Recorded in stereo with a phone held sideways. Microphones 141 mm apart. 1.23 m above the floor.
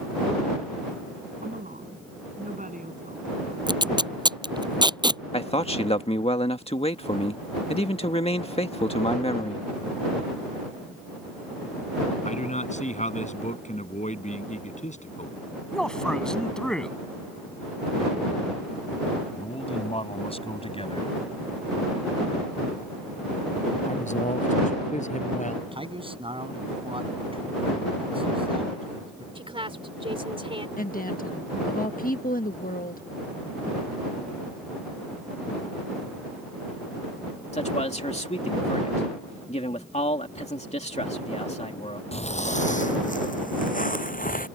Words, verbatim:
I thought she loved me well enough to wait for me, and even to remain faithful to my memory. I do not see how this book can avoid being egotistical. You're frozen through. Mold and model must go together. I resolved to quiz him well. Tiger snarled and fought. She clasped Jason's hand. And Danton, of all people in the world. Such was her sweeping verdict, given with all a peasant's distrust of the outside world.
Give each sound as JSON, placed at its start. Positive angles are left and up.
{"t": 1.4, "sound": "a woman speaking", "side_deg": -75}
{"t": 3.7, "sound": "tape being pulled", "side_deg": -30}
{"t": 5.3, "sound": "a man speaking", "side_deg": 45}
{"t": 12.2, "sound": "a man speaking", "side_deg": 55}
{"t": 15.7, "sound": "a man speaking", "side_deg": 5}
{"t": 19.4, "sound": "a man speaking", "side_deg": 40}
{"t": 23.8, "sound": "a woman speaking", "side_deg": 60}
{"t": 25.7, "sound": "a man speaking", "side_deg": -40}
{"t": 29.4, "sound": "a woman speaking", "side_deg": -40}
{"t": 30.8, "sound": "a woman speaking", "side_deg": 80}
{"t": 37.5, "sound": "a man speaking", "side_deg": 50}
{"t": 42.1, "sound": "footsteps", "side_deg": 45}